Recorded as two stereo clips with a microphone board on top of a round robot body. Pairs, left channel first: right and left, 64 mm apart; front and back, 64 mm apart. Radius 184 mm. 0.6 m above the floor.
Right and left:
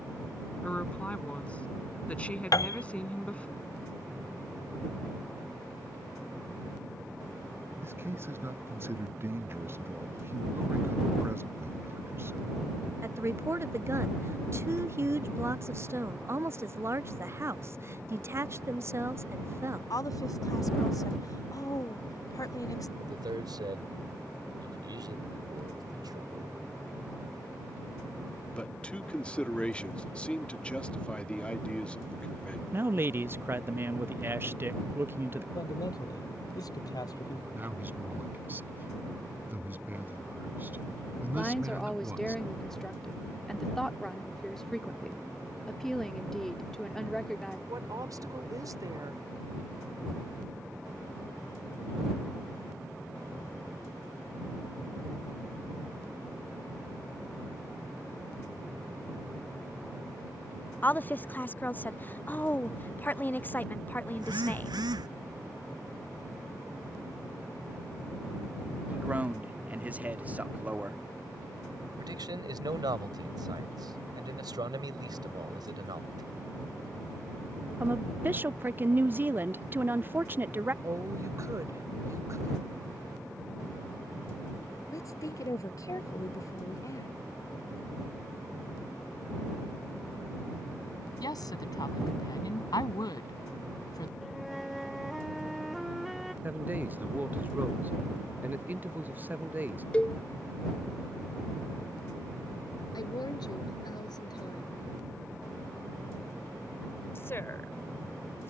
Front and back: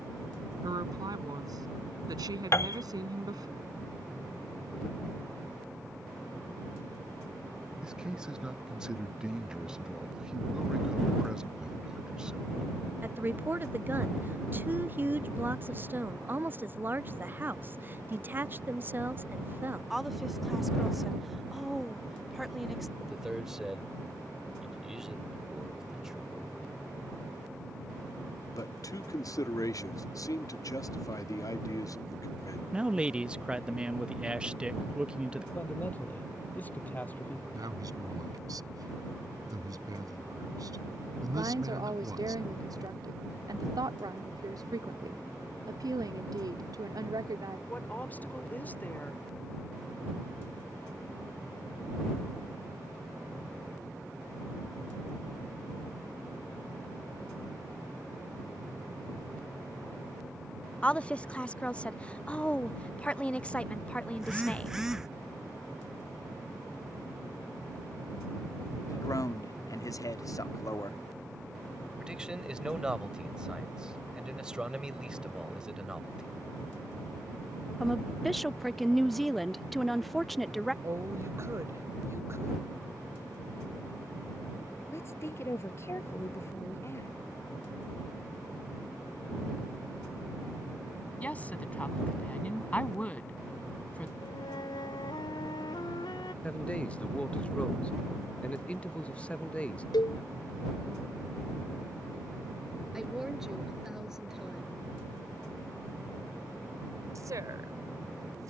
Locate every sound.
0.6 s a woman speaking: 160° right
2.5 s a piano: 50° right
7.8 s a man speaking: 110° left
13.0 s a woman speaking: 130° left
19.9 s a woman speaking: 95° right
23.0 s a man speaking: 95° left
28.6 s a man speaking: 20° right
32.7 s a man speaking: 115° left
35.5 s a man speaking: 65° right
37.5 s a man speaking: 150° left
41.4 s a woman speaking: 175° right
47.7 s a woman speaking: 65° left
60.8 s a woman speaking: 55° right
64.2 s a phone buzzing: 95° left
68.9 s a man speaking: 25° left
72.0 s a man speaking: 100° left
77.8 s a woman speaking: 85° left
80.8 s a woman speaking: 130° left
84.9 s a woman speaking: 50° right
91.2 s a woman speaking: 70° right
94.2 s a flute: 5° left
96.4 s a man speaking: 55° left
99.9 s a cowbell: 15° right
102.9 s a woman speaking: 100° right
107.2 s a woman speaking: 145° right